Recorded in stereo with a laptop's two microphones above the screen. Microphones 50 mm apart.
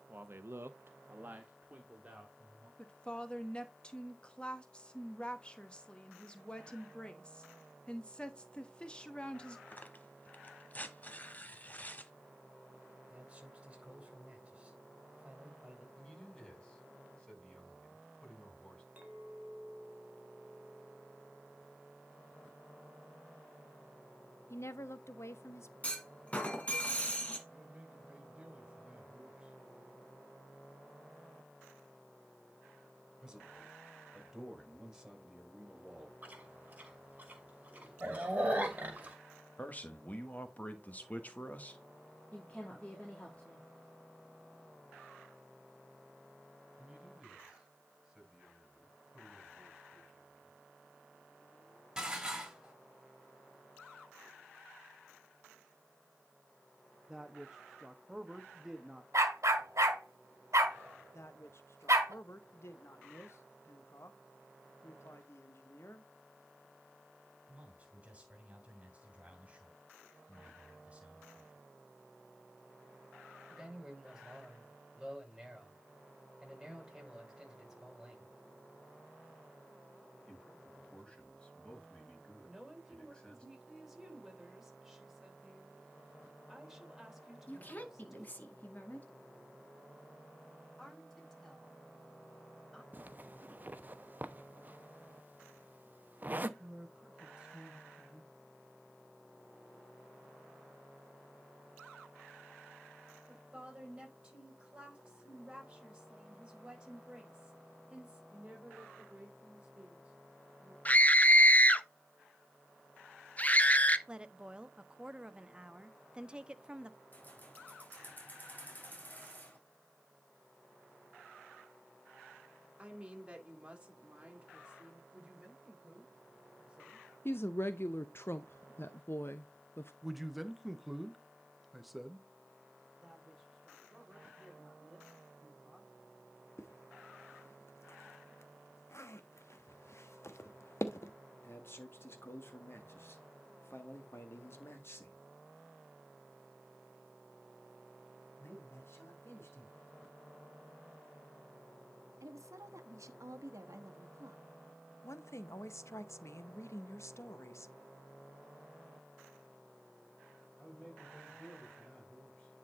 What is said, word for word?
While they looked, a light twinkled out. But Father Neptune clasps him rapturously in his wet embrace, and sets the fish around his... Let's search these clothes for matches. Followed by the... You do this, said the young man, putting her horse. He never looked away from his... Presently, a door in one side of the arena wall. Carson, will you operate the switch for us? You cannot be of any help to me. Can you do this? Said the young man, putting his horse. That which struck Herbert did not. That which struck Herbert did not miss, Pencroft, replied the engineer. Monks were just spreading out their nets to dry on the shore when they heard the sound of shooting. The dining room was, however, low and narrow, and a narrow table extended its whole length. In proper proportions, both may be good. No one can work as neatly as you, Withers, she said gaily. I shall ask you to... You can't be Lucy, he murmured. Hard to tell. You are perfect, sweetheart. But Father Neptune clasps him rapturously in his wet embrace, and never looked away from his gaze. Let it boil a quarter of an hour, then take it from the... I mean that you mustn't mind Prissy. Would you then conclude? He's a regular trump, that boy. The f- Would you then conclude? I said. That which struck Robert did not miss, he thought. Dad searched his clothes for matches, finally finding his matchstick. Maybe that shall have finished him. And it was settled that we should all be there by eleven o'clock. One thing always strikes me in reading your stories. I would make a big deal if you had a horse.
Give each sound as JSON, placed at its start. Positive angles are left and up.
{"t": 0.1, "sound": "a man speaking", "side_deg": -35, "distance_m": 1.1}
{"t": 2.8, "sound": "a woman speaking", "side_deg": 15, "distance_m": 1.0}
{"t": 9.7, "sound": "tearing paper", "side_deg": 35, "distance_m": 1.1}
{"t": 13.1, "sound": "a man speaking", "side_deg": -20, "distance_m": 3.0}
{"t": 16.0, "sound": "a man speaking", "side_deg": 15, "distance_m": 7.5}
{"t": 19.0, "sound": "a clink", "side_deg": -30, "distance_m": 3.0}
{"t": 24.5, "sound": "a woman speaking", "side_deg": 60, "distance_m": 0.7}
{"t": 25.8, "sound": "a clunk", "side_deg": 25, "distance_m": 1.6}
{"t": 27.5, "sound": "a man speaking", "side_deg": -20, "distance_m": 4.0}
{"t": 33.2, "sound": "a man speaking", "side_deg": -5, "distance_m": 5.0}
{"t": 36.2, "sound": "chewing", "side_deg": -35, "distance_m": 2.0}
{"t": 39.6, "sound": "a man speaking", "side_deg": 30, "distance_m": 1.2}
{"t": 42.3, "sound": "a woman speaking", "side_deg": 25, "distance_m": 2.5}
{"t": 46.8, "sound": "a man speaking", "side_deg": -10, "distance_m": 6.0}
{"t": 52.0, "sound": "dishes clattering", "side_deg": -10, "distance_m": 3.0}
{"t": 57.1, "sound": "a man speaking", "side_deg": -5, "distance_m": 1.1}
{"t": 59.1, "sound": "a dog barking", "side_deg": -75, "distance_m": 1.5}
{"t": 61.1, "sound": "a man speaking", "side_deg": 55, "distance_m": 0.9}
{"t": 67.5, "sound": "a man speaking", "side_deg": -30, "distance_m": 3.0}
{"t": 73.5, "sound": "a man speaking", "side_deg": -5, "distance_m": 6.0}
{"t": 80.3, "sound": "a man speaking", "side_deg": 20, "distance_m": 7.0}
{"t": 82.5, "sound": "a woman speaking", "side_deg": -5, "distance_m": 3.0}
{"t": 87.5, "sound": "a woman speaking", "side_deg": 35, "distance_m": 2.5}
{"t": 90.8, "sound": "a woman speaking", "side_deg": 10, "distance_m": 5.5}
{"t": 92.9, "sound": "a zipper", "side_deg": -35, "distance_m": 0.8}
{"t": 96.6, "sound": "a woman speaking", "side_deg": -15, "distance_m": 5.5}
{"t": 103.3, "sound": "a woman speaking", "side_deg": -10, "distance_m": 4.5}
{"t": 108.3, "sound": "a woman speaking", "side_deg": -25, "distance_m": 2.5}
{"t": 110.8, "sound": "a scream", "side_deg": 30, "distance_m": 0.9}
{"t": 114.1, "sound": "a woman speaking", "side_deg": -15, "distance_m": 0.9}
{"t": 117.1, "sound": "keys jangling", "side_deg": 35, "distance_m": 3.5}
{"t": 122.8, "sound": "a woman speaking", "side_deg": -20, "distance_m": 2.5}
{"t": 125.1, "sound": "a man speaking", "side_deg": -15, "distance_m": 5.0}
{"t": 127.2, "sound": "a woman speaking", "side_deg": 50, "distance_m": 0.5}
{"t": 130.0, "sound": "a man speaking", "side_deg": -5, "distance_m": 0.8}
{"t": 133.0, "sound": "a man speaking", "side_deg": 0, "distance_m": 6.0}
{"t": 136.6, "sound": "a zipper", "side_deg": 60, "distance_m": 1.0}
{"t": 141.4, "sound": "a man speaking", "side_deg": 55, "distance_m": 2.0}
{"t": 148.4, "sound": "a man speaking", "side_deg": 55, "distance_m": 3.0}
{"t": 152.2, "sound": "a woman speaking", "side_deg": -80, "distance_m": 1.1}
{"t": 155.0, "sound": "a woman speaking", "side_deg": 65, "distance_m": 0.7}
{"t": 160.6, "sound": "a man speaking", "side_deg": 25, "distance_m": 5.0}